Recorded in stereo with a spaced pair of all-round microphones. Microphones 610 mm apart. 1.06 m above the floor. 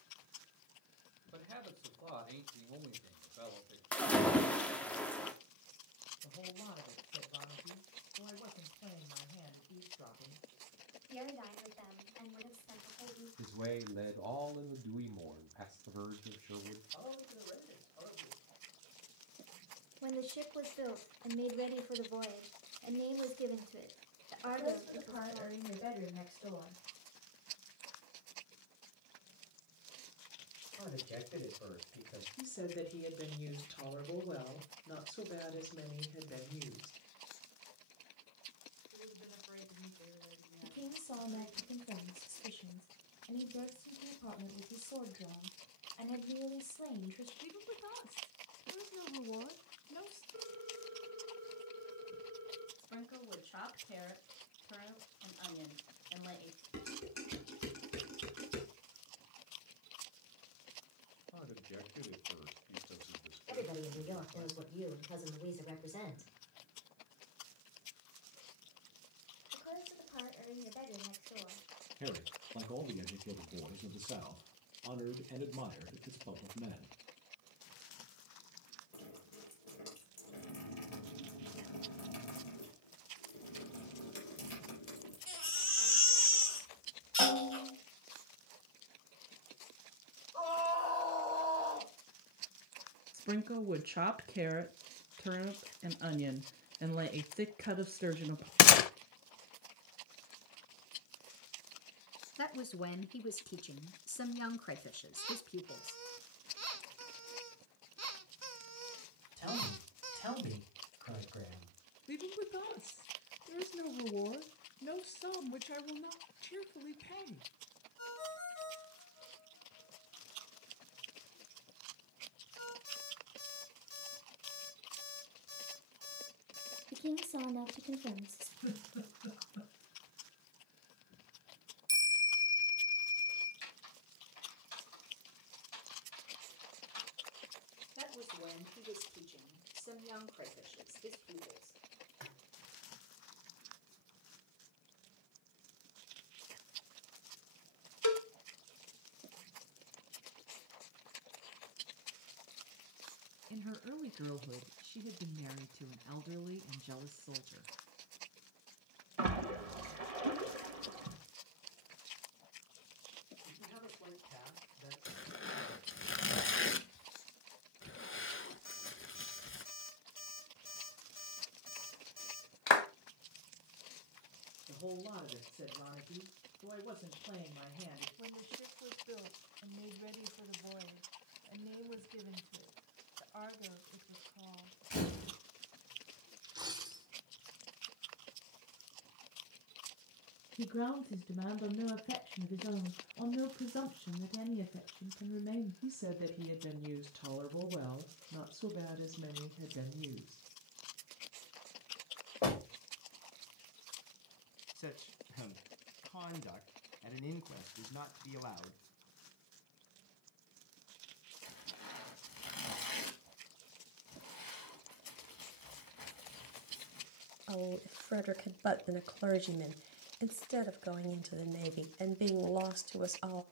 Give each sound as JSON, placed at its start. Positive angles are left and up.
{"t": 1.3, "sound": "a man speaking", "side_deg": -70, "distance_m": 1.5}
{"t": 3.9, "sound": "a splash", "side_deg": 0, "distance_m": 1.5}
{"t": 6.2, "sound": "a man speaking", "side_deg": 60, "distance_m": 1.7}
{"t": 11.1, "sound": "a woman speaking", "side_deg": 55, "distance_m": 5.5}
{"t": 13.4, "sound": "a man speaking", "side_deg": -45, "distance_m": 1.1}
{"t": 16.9, "sound": "a man speaking", "side_deg": 60, "distance_m": 5.0}
{"t": 20.0, "sound": "a woman speaking", "side_deg": -60, "distance_m": 1.8}
{"t": 24.4, "sound": "a woman speaking", "side_deg": 80, "distance_m": 4.5}
{"t": 30.8, "sound": "a man speaking", "side_deg": 75, "distance_m": 4.5}
{"t": 32.4, "sound": "a woman speaking", "side_deg": 20, "distance_m": 3.0}
{"t": 38.9, "sound": "a woman speaking", "side_deg": 85, "distance_m": 3.0}
{"t": 40.6, "sound": "a woman speaking", "side_deg": 65, "distance_m": 2.0}
{"t": 47.4, "sound": "a woman speaking", "side_deg": 25, "distance_m": 0.9}
{"t": 50.3, "sound": "a ringtone", "side_deg": 80, "distance_m": 2.0}
{"t": 52.8, "sound": "a woman speaking", "side_deg": 55, "distance_m": 2.5}
{"t": 56.7, "sound": "dishes clattering", "side_deg": 25, "distance_m": 3.0}
{"t": 61.3, "sound": "a man speaking", "side_deg": 60, "distance_m": 1.6}
{"t": 63.5, "sound": "a woman speaking", "side_deg": 10, "distance_m": 3.5}
{"t": 69.5, "sound": "a woman speaking", "side_deg": 75, "distance_m": 1.8}
{"t": 72.0, "sound": "a man speaking", "side_deg": -15, "distance_m": 1.6}
{"t": 78.9, "sound": "dripping", "side_deg": 80, "distance_m": 5.0}
{"t": 85.3, "sound": "a baby crying", "side_deg": 20, "distance_m": 3.0}
{"t": 87.2, "sound": "a snare drum", "side_deg": 50, "distance_m": 1.6}
{"t": 90.3, "sound": "a scream", "side_deg": 75, "distance_m": 4.5}
{"t": 93.1, "sound": "a woman speaking", "side_deg": -15, "distance_m": 0.7}
{"t": 98.6, "sound": "a gunshot", "side_deg": 75, "distance_m": 0.6}
{"t": 102.4, "sound": "a woman speaking", "side_deg": 25, "distance_m": 0.9}
{"t": 105.2, "sound": "a squeak", "side_deg": -25, "distance_m": 0.6}
{"t": 109.4, "sound": "a man speaking", "side_deg": 45, "distance_m": 4.0}
{"t": 112.1, "sound": "a woman speaking", "side_deg": 15, "distance_m": 0.8}
{"t": 118.0, "sound": "a ringtone", "side_deg": 65, "distance_m": 6.0}
{"t": 122.8, "sound": "an alarm clock", "side_deg": 60, "distance_m": 5.0}
{"t": 126.9, "sound": "a woman speaking", "side_deg": -15, "distance_m": 1.4}
{"t": 128.6, "sound": "a giggle", "side_deg": 30, "distance_m": 4.5}
{"t": 131.9, "sound": "a bell", "side_deg": -5, "distance_m": 0.7}
{"t": 133.6, "sound": "typing on a keyboard", "side_deg": 70, "distance_m": 5.5}
{"t": 138.0, "sound": "a woman speaking", "side_deg": -10, "distance_m": 3.5}
{"t": 142.1, "sound": "a splash", "side_deg": -20, "distance_m": 3.5}
{"t": 148.0, "sound": "a cowbell", "side_deg": 30, "distance_m": 1.0}
{"t": 153.5, "sound": "a woman speaking", "side_deg": -25, "distance_m": 0.6}
{"t": 159.2, "sound": "a splash", "side_deg": -70, "distance_m": 1.5}
{"t": 163.4, "sound": "a man speaking", "side_deg": 35, "distance_m": 4.5}
{"t": 165.1, "sound": "tearing paper", "side_deg": 20, "distance_m": 0.5}
{"t": 168.7, "sound": "an alarm clock", "side_deg": 45, "distance_m": 4.0}
{"t": 172.7, "sound": "a clap", "side_deg": 45, "distance_m": 1.1}
{"t": 174.7, "sound": "a man speaking", "side_deg": -20, "distance_m": 2.0}
{"t": 178.2, "sound": "a woman speaking", "side_deg": -50, "distance_m": 1.1}
{"t": 184.9, "sound": "a camera shutter", "side_deg": 50, "distance_m": 5.0}
{"t": 186.4, "sound": "a dropped coin", "side_deg": -5, "distance_m": 0.9}
{"t": 190.6, "sound": "a woman speaking", "side_deg": 20, "distance_m": 1.3}
{"t": 195.8, "sound": "a woman speaking", "side_deg": -35, "distance_m": 1.3}
{"t": 202.4, "sound": "a door slam", "side_deg": 75, "distance_m": 2.0}
{"t": 204.8, "sound": "a man speaking", "side_deg": 35, "distance_m": 0.9}
{"t": 211.4, "sound": "tearing paper", "side_deg": 35, "distance_m": 1.2}
{"t": 217.5, "sound": "a woman speaking", "side_deg": -50, "distance_m": 0.9}